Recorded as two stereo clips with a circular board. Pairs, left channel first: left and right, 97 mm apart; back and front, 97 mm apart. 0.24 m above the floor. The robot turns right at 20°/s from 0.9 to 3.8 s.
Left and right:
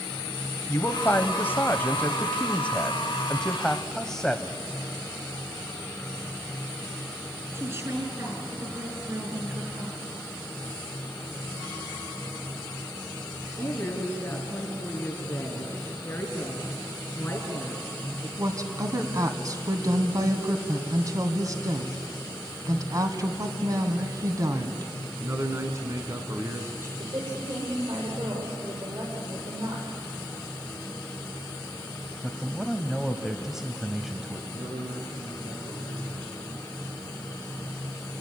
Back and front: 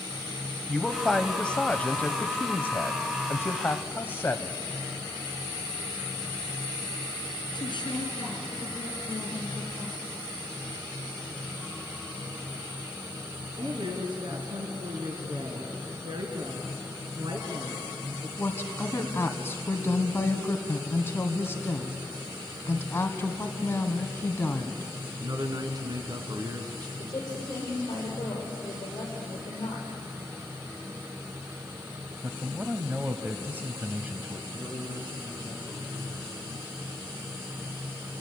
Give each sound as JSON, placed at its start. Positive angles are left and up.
{"t": 0.7, "sound": "a man speaking", "azimuth_deg": 110, "distance_m": 1.0}
{"t": 7.5, "sound": "a woman speaking", "azimuth_deg": -150, "distance_m": 5.5}
{"t": 13.6, "sound": "a woman speaking", "azimuth_deg": 25, "distance_m": 3.0}
{"t": 18.4, "sound": "a woman speaking", "azimuth_deg": -125, "distance_m": 1.8}
{"t": 25.2, "sound": "a man speaking", "azimuth_deg": -35, "distance_m": 2.5}
{"t": 27.0, "sound": "a woman speaking", "azimuth_deg": -130, "distance_m": 9.0}
{"t": 32.2, "sound": "a man speaking", "azimuth_deg": -15, "distance_m": 1.1}
{"t": 34.5, "sound": "a man speaking", "azimuth_deg": -95, "distance_m": 7.0}